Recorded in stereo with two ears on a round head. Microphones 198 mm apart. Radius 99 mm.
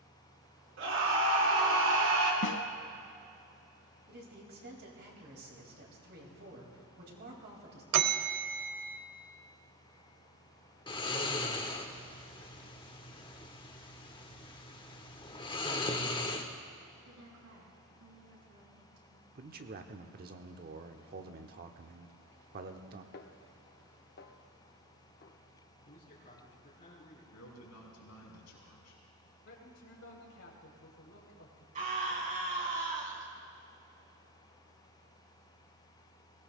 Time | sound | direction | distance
0.8 | a scream | 60° right (ahead or behind) | 5 m
2.4 | a snare drum | 65° left (ahead or behind) | 0.7 m
4.1 | a man speaking | 50° right (ahead or behind) | 3.5 m
7.9 | a bell | 85° right | 0.7 m
10.9 | snoring | 20° left (ahead or behind) | 1.1 m
17.0 | a woman speaking | 60° right (ahead or behind) | 4.5 m
19.4 | a man speaking | 45° right (ahead or behind) | 1.0 m
23.1 | a snare drum | 45° left (ahead or behind) | 0.8 m
25.9 | a man speaking | 25° left (ahead or behind) | 5.5 m
27.3 | a man speaking | 80° left | 4.5 m
29.4 | a man speaking | 65° left (ahead or behind) | 3.5 m
31.8 | a scream | 35° right (ahead or behind) | 4 m